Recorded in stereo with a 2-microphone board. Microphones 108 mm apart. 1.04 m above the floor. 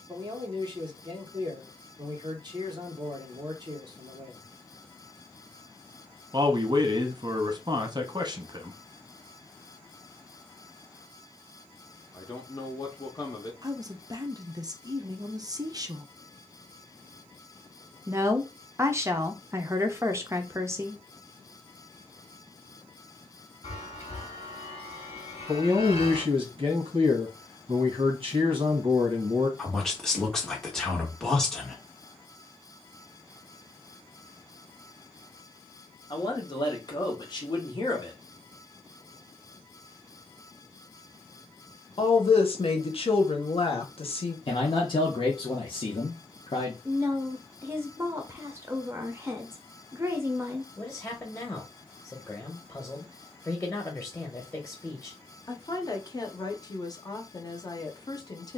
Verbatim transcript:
But we only knew she was getting clear when we heard cheers on board and more cheers from the whale. While we waited for a response, I questioned him. I don't know what will come of it. I was abandoned this evening on the seashore. No, I shall. I heard her first, cried Percy. But we only knew she was getting clear when we heard cheers on board and more... How much this looks like the town of Boston. I wanted to let it go, but she wouldn't hear of it. All this made the children laugh to see... Can I not tell grapes when I see them? Cried... No, his ball passed over our heads, grazing mine. What has happened now? Said Graham, puzzled, for he could not understand their thick speech. I find I can't write to you as often as I at first intended.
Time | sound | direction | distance
0.1 | a man speaking | 40° right (ahead or behind) | 1.1 m
6.3 | a man speaking | 40° right (ahead or behind) | 0.7 m
12.1 | a man speaking | 30° left (ahead or behind) | 0.7 m
13.6 | a man speaking | 35° right (ahead or behind) | 0.5 m
18.1 | a woman speaking | 25° right (ahead or behind) | 0.5 m
23.6 | a chime | 60° left (ahead or behind) | 1.3 m
25.5 | a man speaking | 50° right (ahead or behind) | 1.6 m
29.6 | a man speaking | 5° left (ahead or behind) | 1.3 m
36.1 | a man speaking | 40° left (ahead or behind) | 1.1 m
42.0 | a woman speaking | 60° left (ahead or behind) | 0.8 m
44.5 | a man speaking | 45° left (ahead or behind) | 0.7 m
46.9 | a woman speaking | 20° right (ahead or behind) | 0.6 m
50.8 | a man speaking | 20° left (ahead or behind) | 0.7 m
55.5 | a woman speaking | 35° left (ahead or behind) | 0.7 m